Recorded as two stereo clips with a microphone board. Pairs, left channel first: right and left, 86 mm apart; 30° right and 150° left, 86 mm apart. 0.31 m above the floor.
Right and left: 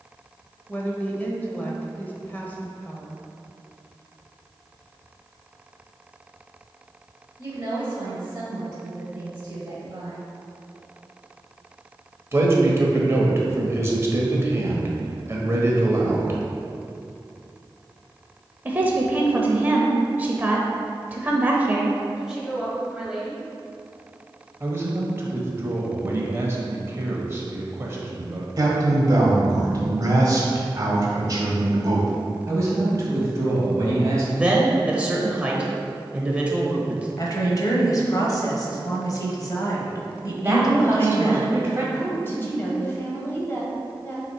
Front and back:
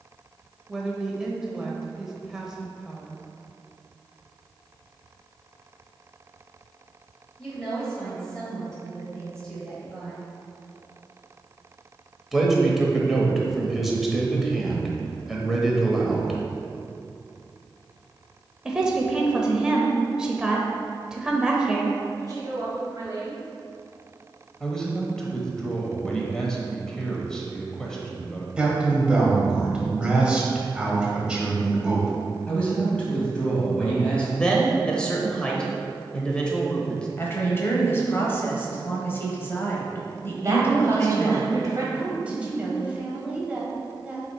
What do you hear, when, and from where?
0.7 s a woman speaking: 130° right, 0.9 m
7.4 s a woman speaking: 50° left, 1.6 m
12.3 s a man speaking: 65° left, 1.0 m
18.6 s a woman speaking: 90° left, 0.8 m
22.2 s a woman speaking: 170° left, 1.4 m
24.6 s a man speaking: 50° left, 1.1 m
28.6 s a man speaking: 75° left, 1.3 m
32.5 s a man speaking: 45° left, 1.9 m
34.4 s a man speaking: 35° left, 1.0 m
37.2 s a woman speaking: 80° right, 1.2 m
40.4 s a woman speaking: 135° left, 1.5 m
41.9 s a woman speaking: 140° right, 1.5 m